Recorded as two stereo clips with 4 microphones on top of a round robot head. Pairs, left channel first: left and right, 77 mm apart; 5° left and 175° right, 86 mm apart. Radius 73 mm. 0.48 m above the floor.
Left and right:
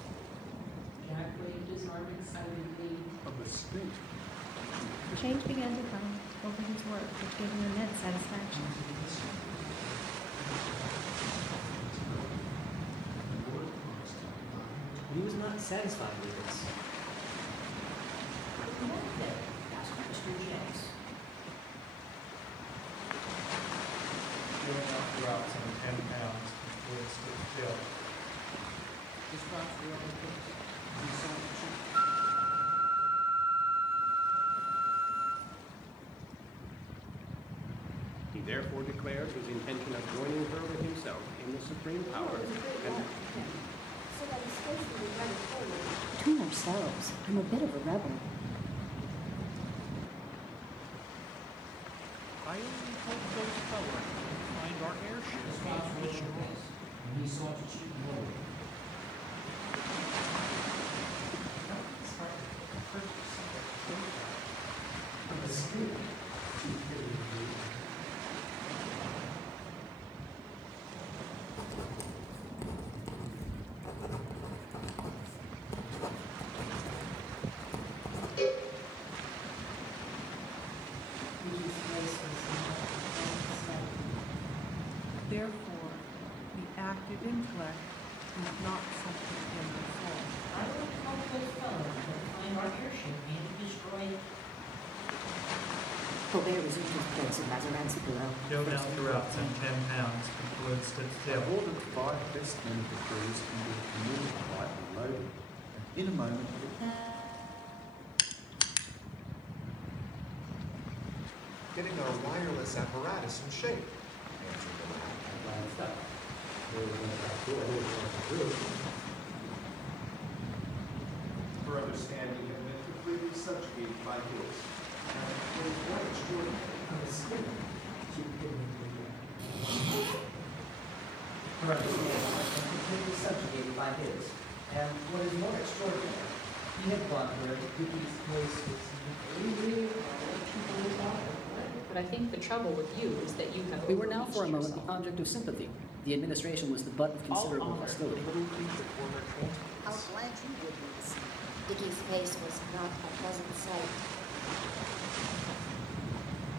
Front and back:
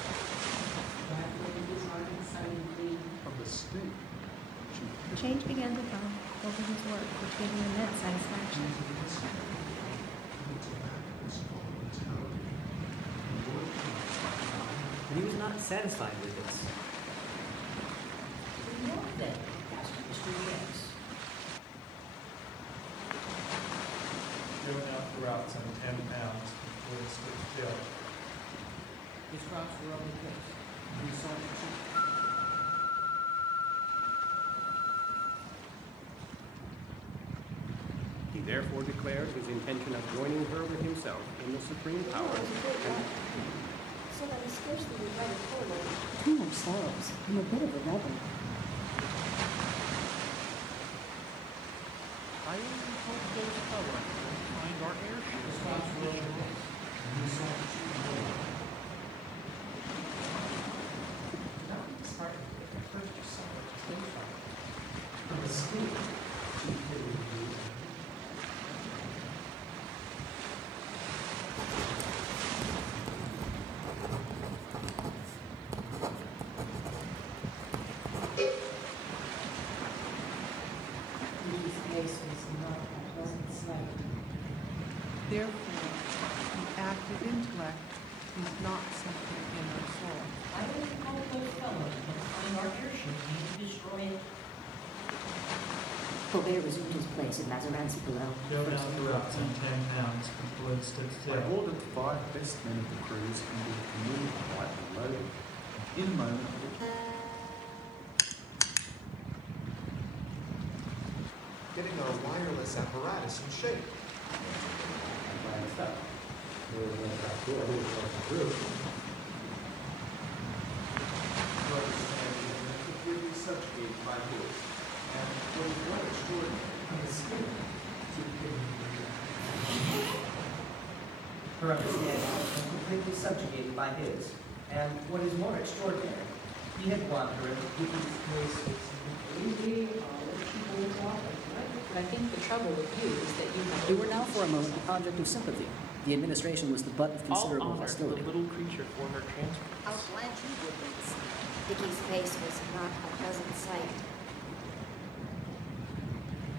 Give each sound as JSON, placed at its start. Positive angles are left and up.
{"t": 1.0, "sound": "a woman speaking", "azimuth_deg": 75, "distance_m": 5.5}
{"t": 3.2, "sound": "a man speaking", "azimuth_deg": 70, "distance_m": 1.3}
{"t": 5.1, "sound": "a woman speaking", "azimuth_deg": 55, "distance_m": 0.9}
{"t": 8.5, "sound": "a man speaking", "azimuth_deg": 65, "distance_m": 6.0}
{"t": 15.1, "sound": "a man speaking", "azimuth_deg": 120, "distance_m": 1.3}
{"t": 18.7, "sound": "a man speaking", "azimuth_deg": -135, "distance_m": 2.5}
{"t": 24.6, "sound": "a man speaking", "azimuth_deg": 55, "distance_m": 3.0}
{"t": 29.3, "sound": "a man speaking", "azimuth_deg": 165, "distance_m": 1.4}
{"t": 31.9, "sound": "a flute", "azimuth_deg": -35, "distance_m": 0.8}
{"t": 38.3, "sound": "a man speaking", "azimuth_deg": 150, "distance_m": 0.7}
{"t": 42.1, "sound": "a woman speaking", "azimuth_deg": 150, "distance_m": 1.7}
{"t": 46.1, "sound": "a woman speaking", "azimuth_deg": -20, "distance_m": 0.7}
{"t": 52.5, "sound": "a man speaking", "azimuth_deg": 180, "distance_m": 0.7}
{"t": 55.4, "sound": "a man speaking", "azimuth_deg": -135, "distance_m": 3.5}
{"t": 61.6, "sound": "a man speaking", "azimuth_deg": 165, "distance_m": 3.5}
{"t": 65.3, "sound": "a man speaking", "azimuth_deg": 85, "distance_m": 7.5}
{"t": 71.5, "sound": "writing", "azimuth_deg": 135, "distance_m": 1.1}
{"t": 78.4, "sound": "a cowbell", "azimuth_deg": 65, "distance_m": 5.5}
{"t": 81.4, "sound": "a woman speaking", "azimuth_deg": 50, "distance_m": 5.5}
{"t": 85.3, "sound": "a woman speaking", "azimuth_deg": 100, "distance_m": 0.9}
{"t": 90.5, "sound": "a man speaking", "azimuth_deg": 75, "distance_m": 5.0}
{"t": 96.3, "sound": "a woman speaking", "azimuth_deg": -50, "distance_m": 0.9}
{"t": 98.5, "sound": "a man speaking", "azimuth_deg": 35, "distance_m": 2.0}
{"t": 101.3, "sound": "a man speaking", "azimuth_deg": -130, "distance_m": 1.5}
{"t": 106.8, "sound": "a guitar", "azimuth_deg": 135, "distance_m": 3.5}
{"t": 108.2, "sound": "crushing", "azimuth_deg": 60, "distance_m": 0.6}
{"t": 111.8, "sound": "a man speaking", "azimuth_deg": 50, "distance_m": 1.9}
{"t": 115.3, "sound": "a man speaking", "azimuth_deg": 145, "distance_m": 1.7}
{"t": 121.7, "sound": "a man speaking", "azimuth_deg": 180, "distance_m": 4.0}
{"t": 126.9, "sound": "a man speaking", "azimuth_deg": 60, "distance_m": 5.0}
{"t": 129.4, "sound": "a zipper", "azimuth_deg": -100, "distance_m": 2.0}
{"t": 131.6, "sound": "a man speaking", "azimuth_deg": 115, "distance_m": 3.5}
{"t": 137.8, "sound": "a woman speaking", "azimuth_deg": 50, "distance_m": 6.0}
{"t": 139.2, "sound": "a woman speaking", "azimuth_deg": -130, "distance_m": 3.0}
{"t": 141.9, "sound": "a woman speaking", "azimuth_deg": 55, "distance_m": 2.0}
{"t": 143.9, "sound": "a man speaking", "azimuth_deg": 145, "distance_m": 0.8}
{"t": 147.3, "sound": "a woman speaking", "azimuth_deg": 120, "distance_m": 1.4}
{"t": 149.8, "sound": "a woman speaking", "azimuth_deg": -80, "distance_m": 1.0}
{"t": 151.7, "sound": "a woman speaking", "azimuth_deg": -85, "distance_m": 1.1}